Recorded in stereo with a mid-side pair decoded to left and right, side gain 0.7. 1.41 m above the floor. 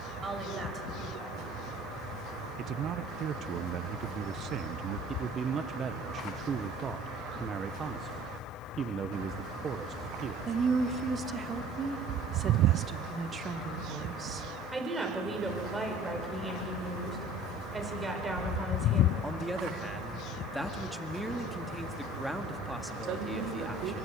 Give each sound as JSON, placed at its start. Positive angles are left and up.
{"t": 0.2, "sound": "a woman speaking", "azimuth_deg": -30, "distance_m": 6.0}
{"t": 2.6, "sound": "a man speaking", "azimuth_deg": -45, "distance_m": 0.7}
{"t": 5.1, "sound": "a man speaking", "azimuth_deg": -30, "distance_m": 1.1}
{"t": 10.5, "sound": "a woman speaking", "azimuth_deg": -30, "distance_m": 2.0}
{"t": 14.7, "sound": "a woman speaking", "azimuth_deg": -10, "distance_m": 5.5}
{"t": 19.2, "sound": "a man speaking", "azimuth_deg": 0, "distance_m": 2.0}
{"t": 23.0, "sound": "a woman speaking", "azimuth_deg": -55, "distance_m": 3.5}